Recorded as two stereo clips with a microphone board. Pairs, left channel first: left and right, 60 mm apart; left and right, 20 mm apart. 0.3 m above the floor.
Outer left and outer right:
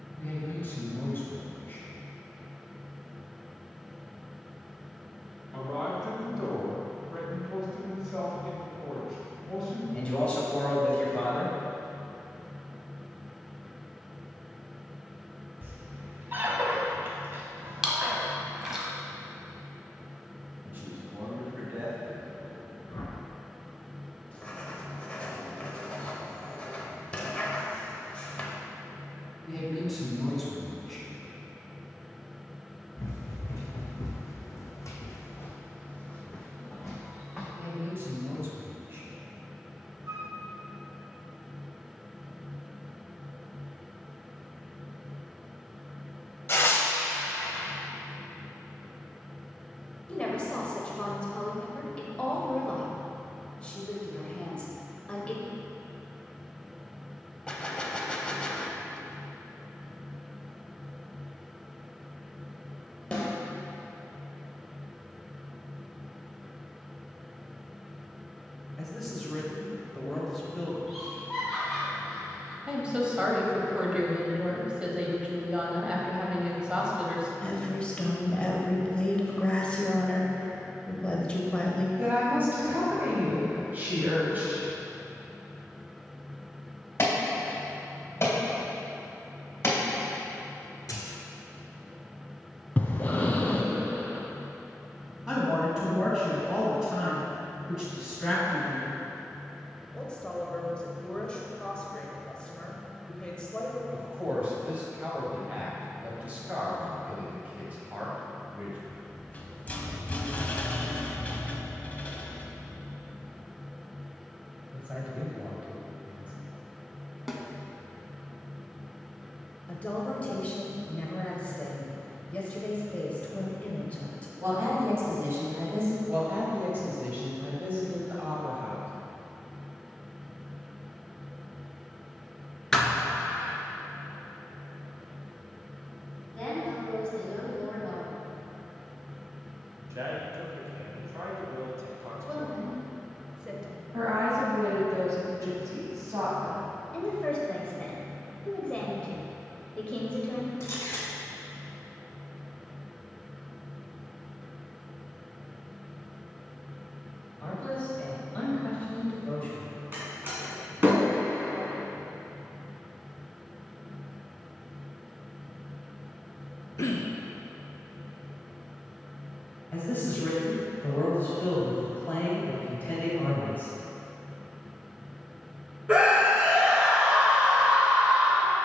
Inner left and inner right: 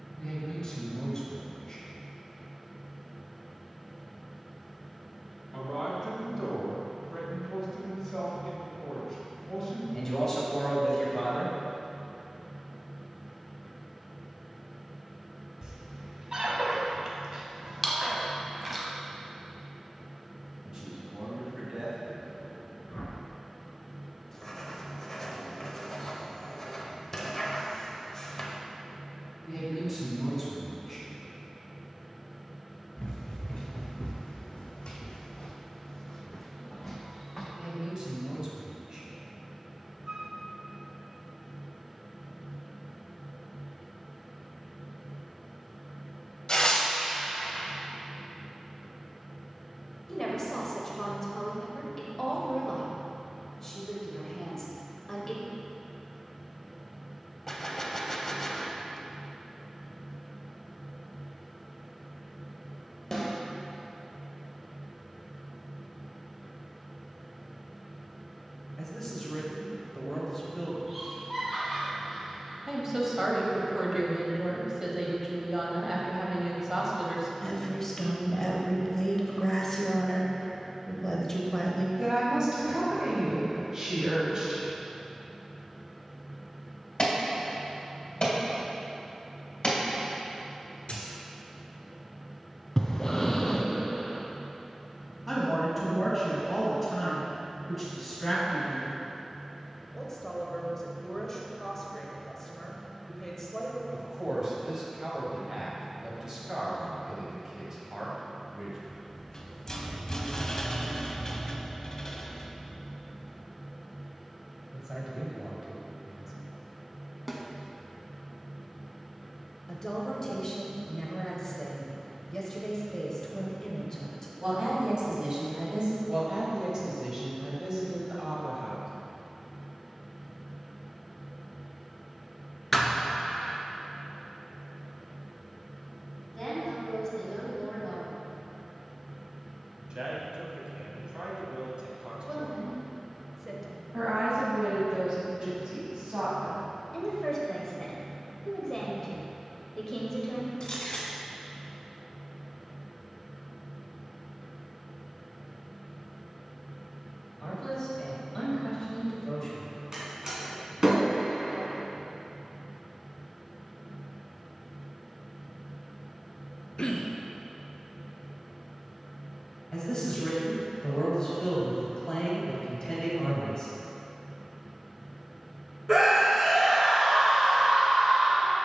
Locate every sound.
0.2 s a man speaking: 35° left (ahead or behind), 1.2 m
5.5 s a man speaking: 10° right (ahead or behind), 1.8 m
9.9 s a man speaking: 20° left (ahead or behind), 1.5 m
15.6 s a squeak: 40° right (ahead or behind), 0.9 m
17.8 s chewing: 5° right (ahead or behind), 1.0 m
20.6 s a man speaking: 35° right (ahead or behind), 1.8 m
22.9 s a whoosh: 65° left (ahead or behind), 1.1 m
24.3 s writing: 20° left (ahead or behind), 0.9 m
29.5 s a man speaking: centre (ahead or behind), 1.8 m
33.0 s running footsteps: 85° left, 1.7 m; by 37.5 s 5° right (ahead or behind), 1.5 m
37.5 s a man speaking: 40° right (ahead or behind), 1.4 m
40.1 s a flute: 60° right (ahead or behind), 0.8 m
46.5 s tearing paper: 40° left (ahead or behind), 1.0 m
50.1 s a woman speaking: 20° left (ahead or behind), 1.0 m
57.5 s a gunshot: 15° left (ahead or behind), 0.6 m
63.1 s a snare drum: 15° left (ahead or behind), 2 m
68.8 s a man speaking: 5° left (ahead or behind), 1.0 m
70.9 s laughter: 5° right (ahead or behind), 1.8 m
72.7 s a woman speaking: 20° right (ahead or behind), 1.1 m
77.4 s a woman speaking: 20° left (ahead or behind), 0.9 m
82.0 s a woman speaking: 30° right (ahead or behind), 1.5 m
87.0 s an alarm: 45° left (ahead or behind), 2.0 m
90.9 s a dropped coin: 75° left (ahead or behind), 1.2 m
92.8 s breathing: 30° left (ahead or behind), 0.7 m
95.3 s a woman speaking: 10° right (ahead or behind), 2 m
99.9 s a woman speaking: 15° left (ahead or behind), 1.0 m
103.9 s a man speaking: 25° right (ahead or behind), 1.4 m
108.9 s a rattle: 25° left (ahead or behind), 0.6 m
114.7 s a man speaking: 25° right (ahead or behind), 1.5 m
117.3 s a snare drum: 5° right (ahead or behind), 0.7 m
119.7 s a woman speaking: 25° left (ahead or behind), 1.0 m
124.4 s a woman speaking: 45° right (ahead or behind), 1.7 m
126.1 s a woman speaking: 35° right (ahead or behind), 1.1 m
132.7 s a thud: 5° left (ahead or behind), 1.5 m
136.3 s a woman speaking: 15° left (ahead or behind), 1.8 m
139.9 s a man speaking: 55° right (ahead or behind), 1.4 m
142.3 s a woman speaking: 15° right (ahead or behind), 0.9 m
143.9 s a woman speaking: 55° right (ahead or behind), 2 m
146.9 s a woman speaking: 20° left (ahead or behind), 0.9 m
150.6 s a camera shutter: 45° left (ahead or behind), 2 m
157.4 s a man speaking: 25° left (ahead or behind), 1.7 m
159.9 s a door slam: 35° right (ahead or behind), 1.6 m
166.8 s throat clearing: 60° left (ahead or behind), 0.7 m
169.7 s a man speaking: 35° left (ahead or behind), 1.9 m
175.9 s a scream: 20° right (ahead or behind), 1.0 m